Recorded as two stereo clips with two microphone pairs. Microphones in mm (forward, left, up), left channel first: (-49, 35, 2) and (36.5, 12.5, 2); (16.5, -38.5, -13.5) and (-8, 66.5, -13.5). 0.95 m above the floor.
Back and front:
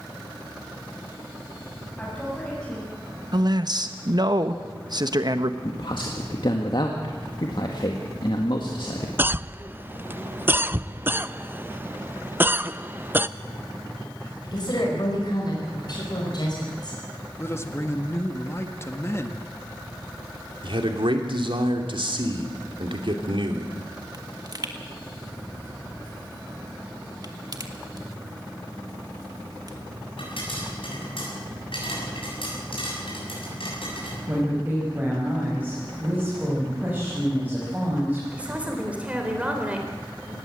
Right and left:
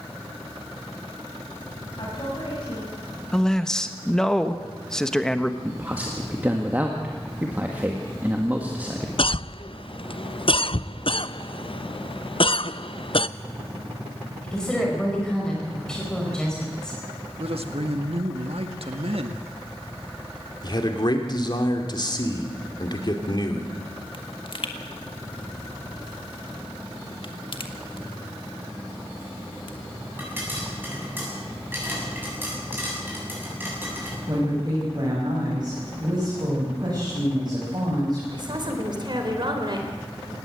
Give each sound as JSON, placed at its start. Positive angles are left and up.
{"t": 2.0, "sound": "a woman speaking", "azimuth_deg": -115, "distance_m": 6.5}
{"t": 3.3, "sound": "a man speaking", "azimuth_deg": 5, "distance_m": 1.1}
{"t": 5.6, "sound": "a man speaking", "azimuth_deg": 175, "distance_m": 1.8}
{"t": 9.2, "sound": "a cough", "azimuth_deg": -80, "distance_m": 0.5}
{"t": 14.4, "sound": "a woman speaking", "azimuth_deg": -160, "distance_m": 5.0}
{"t": 17.4, "sound": "a man speaking", "azimuth_deg": 110, "distance_m": 1.7}
{"t": 20.6, "sound": "a man speaking", "azimuth_deg": -30, "distance_m": 2.5}
{"t": 24.1, "sound": "a pop", "azimuth_deg": -50, "distance_m": 1.8}
{"t": 30.2, "sound": "a pop", "azimuth_deg": 175, "distance_m": 7.5}
{"t": 34.3, "sound": "a woman speaking", "azimuth_deg": 55, "distance_m": 5.5}
{"t": 38.3, "sound": "a woman speaking", "azimuth_deg": 60, "distance_m": 4.0}